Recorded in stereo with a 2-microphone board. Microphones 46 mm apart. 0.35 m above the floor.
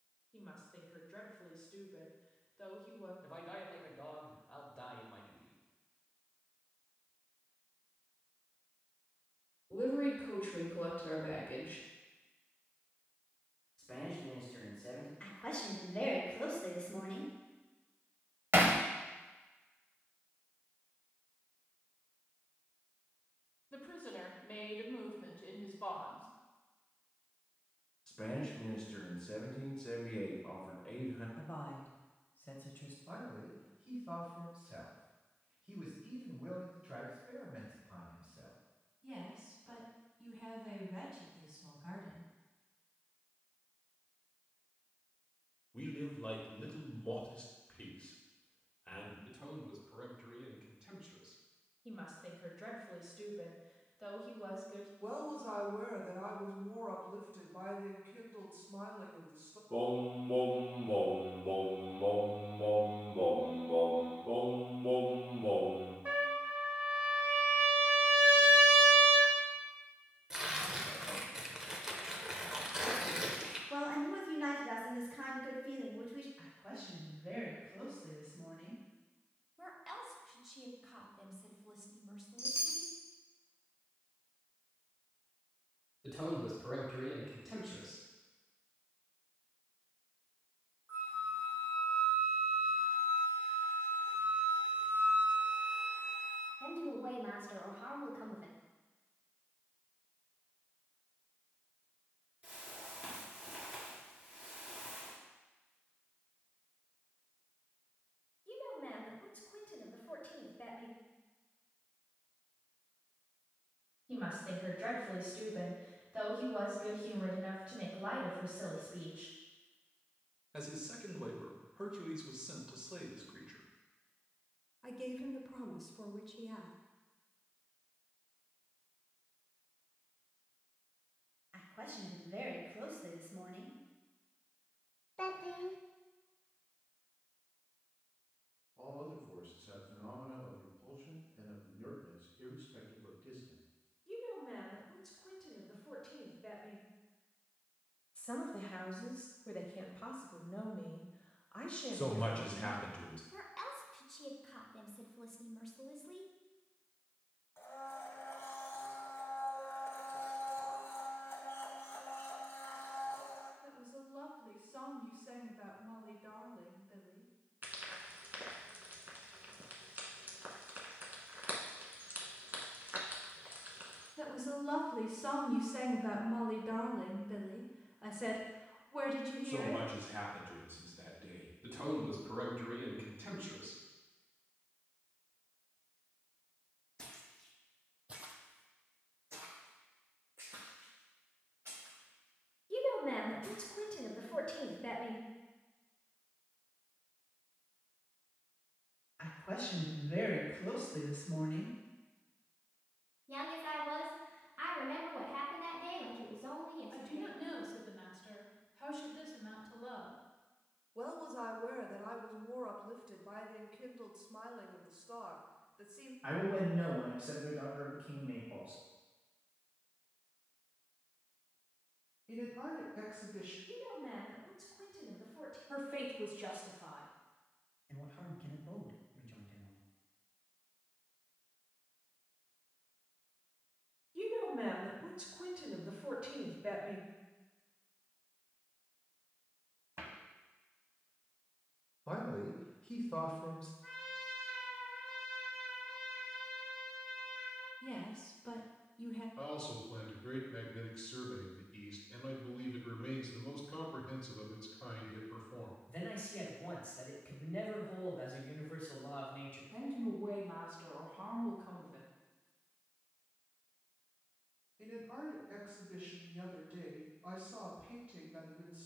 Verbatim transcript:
He must think her dreadfully stupid, though he will. If I die like a dog, I'll die in my duty. Liveried coachman collects our baggage. Spanish minister in seventh. I questioned him very closely this morning. The prisoner made a movement in his bonds. Spanish minister in seventeen seventy-eight offered eight hundred. Abide, said Sir Tristram. Finally, he thought for himself. He was even willing to try experiments upon himself. Yes, but you have a wretchedly small garden. We live like little modest pigs. And the tone was peremptory and contemptuous. He must think her dreadfully stupid, though he was good. Well was I aware that I was more uplifted by the enkindled smiling of the sun. Bom bom bom bom bom bom bom bom bom bom bom. Well, and who has united us in this kind of good feeling which we I questioned very closely this morning. Where else should she have caught them? Said Felicity mercilessly. The tone was peremptory and contemptuous. Send him away, master, or harm will come of it. You know, man, that Prince Quentin of the fourteenth bade me. He must think her dreadfully stupid, though he was good-humoured enough to make light of her silly speech. As his second labour, Hercules was sent to slay this creature. I gave him the promise for which he asked. I questioned him very closely this morning. Pepe. All other forces have phenomena of repulsion and of inertness irrespective of distance. You know, man, that Prince Quentin of the fourteenth bade me. Some of the houses, where they can't possibly know me, I shan't. So much has happened to us. Where else could she have caught them? Said Felicity mercilessly. That was a lovely song you sang about Molly Darling, Billy. That was a lovely song you sang about Molly Darling, Billy. I said, where did you hear it? So much has happened to him since that day. The tone was peremptory and contemptuous. You know, ma'am, that Prince Quentin of the fourteenth bade me. I questioned him very closely this morning. Young as I was, I remember what happened that day like it was only yesterday. I do not know, said the master. How should this amount to love? Well was I aware that I was more uplifted by the enkindled smiling of the star that seemed. I will wed no one except the daughter of King Naples. In an art exhibition. You know, man, that Prince Quentin of the fourteenth. Her faith was justified. And what harm can it bode? Rejoined Emily. You know, ma'am, that Prince Quentin of the fourteenth bade me. Finally, he thought for himself. Yes, but you have. I also planned a great magnetic survey of the East, and I believe it remains the most comprehensive of its kind yet performed. Then I see at once that it could never hold as a universal law of nature. Send him away, master, or harm will come of it. In an art exhibition the other day, I saw a painting that had been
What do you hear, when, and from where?
0.3 s a woman speaking: 15° left (ahead or behind), 1.4 m
3.2 s a man speaking: 25° left (ahead or behind), 1.4 m
9.7 s a woman speaking: 40° left (ahead or behind), 2 m
13.8 s a man speaking: centre (ahead or behind), 1.3 m
15.2 s a woman speaking: 25° left (ahead or behind), 1.4 m
18.5 s hammering: 55° right (ahead or behind), 0.8 m
23.7 s a woman speaking: 35° left (ahead or behind), 1.1 m
28.1 s a man speaking: 15° left (ahead or behind), 1.0 m
31.4 s a woman speaking: 50° left (ahead or behind), 1.3 m
33.1 s a man speaking: 25° right (ahead or behind), 1.7 m
39.0 s a woman speaking: 15° right (ahead or behind), 3 m
45.7 s a man speaking: 25° left (ahead or behind), 1.2 m
49.2 s a man speaking: 15° right (ahead or behind), 1.8 m
51.9 s a woman speaking: 5° right (ahead or behind), 1.7 m
55.0 s a woman speaking: 55° right (ahead or behind), 2.5 m
59.7 s singing: 75° right (ahead or behind), 2.5 m
66.0 s a trumpet: 40° right (ahead or behind), 1.3 m
70.3 s tearing paper: 15° right (ahead or behind), 0.7 m
73.7 s a woman speaking: 35° right (ahead or behind), 2.5 m
76.4 s a woman speaking: 30° right (ahead or behind), 2 m
79.6 s a woman speaking: 5° right (ahead or behind), 1.3 m
82.4 s a chime: 85° left, 0.8 m
86.0 s a man speaking: 5° right (ahead or behind), 2.0 m
90.9 s a flute: 65° right (ahead or behind), 2.0 m
96.6 s a woman speaking: 55° right (ahead or behind), 1.6 m
102.4 s a whoosh: 30° right (ahead or behind), 2 m
108.5 s a woman speaking: 35° left (ahead or behind), 1.3 m
114.1 s a woman speaking: 30° right (ahead or behind), 2.5 m
120.5 s a man speaking: 20° right (ahead or behind), 1.1 m
124.8 s a woman speaking: centre (ahead or behind), 0.9 m
131.5 s a woman speaking: 55° right (ahead or behind), 1.4 m
135.2 s a child speaking: 25° left (ahead or behind), 0.6 m
138.8 s a man speaking: 65° right (ahead or behind), 2.5 m
144.1 s a woman speaking: 5° left (ahead or behind), 1.3 m
148.2 s a woman speaking: 25° left (ahead or behind), 1.2 m
151.9 s a man speaking: 30° left (ahead or behind), 1.0 m
153.3 s a woman speaking: 5° left (ahead or behind), 1.0 m
157.6 s a blender: 80° left, 1.1 m
163.6 s a woman speaking: 40° right (ahead or behind), 1.6 m
167.6 s frying: 45° right (ahead or behind), 0.9 m
174.2 s a woman speaking: 10° right (ahead or behind), 0.8 m
179.4 s a man speaking: 65° right (ahead or behind), 2 m
181.6 s a man speaking: 60° right (ahead or behind), 2.5 m
187.0 s footsteps: 15° left (ahead or behind), 1.2 m; by 193.6 s 65° right (ahead or behind), 4.5 m
192.7 s a woman speaking: 25° left (ahead or behind), 1.1 m
199.2 s a woman speaking: 25° left (ahead or behind), 1.9 m
203.3 s a woman speaking: 60° right (ahead or behind), 2.5 m
206.9 s a woman speaking: centre (ahead or behind), 2 m
210.9 s a woman speaking: 20° right (ahead or behind), 1.0 m
216.2 s a man speaking: 35° right (ahead or behind), 1.7 m
222.3 s a woman speaking: 30° right (ahead or behind), 1.8 m
223.7 s a woman speaking: 10° right (ahead or behind), 2 m
225.7 s a woman speaking: 40° right (ahead or behind), 1.9 m
227.9 s a man speaking: 20° left (ahead or behind), 1.8 m
234.2 s a woman speaking: 30° right (ahead or behind), 1.5 m
240.0 s a cupboard door: 75° right (ahead or behind), 0.9 m
242.1 s a man speaking: 20° left (ahead or behind), 1.0 m
243.8 s a trumpet: 5° right (ahead or behind), 1.5 m
247.8 s a woman speaking: 15° left (ahead or behind), 0.8 m
249.4 s a man speaking: 10° left (ahead or behind), 1.3 m
255.9 s a man speaking: 30° left (ahead or behind), 1.9 m
259.7 s a woman speaking: 55° right (ahead or behind), 2.5 m
264.8 s a woman speaking: 40° right (ahead or behind), 2.0 m